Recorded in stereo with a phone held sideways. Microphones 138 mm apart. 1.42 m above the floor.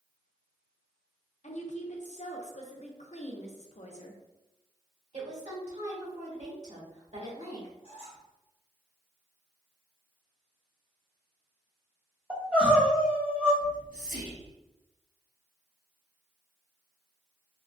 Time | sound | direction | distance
1.4 | a woman speaking | 55° left (ahead or behind) | 0.6 m
5.1 | a woman speaking | 55° right (ahead or behind) | 1.4 m
7.8 | a squeak | 50° left (ahead or behind) | 0.8 m
12.3 | crying | 10° right (ahead or behind) | 1.2 m
13.6 | whispering | 80° right | 2.0 m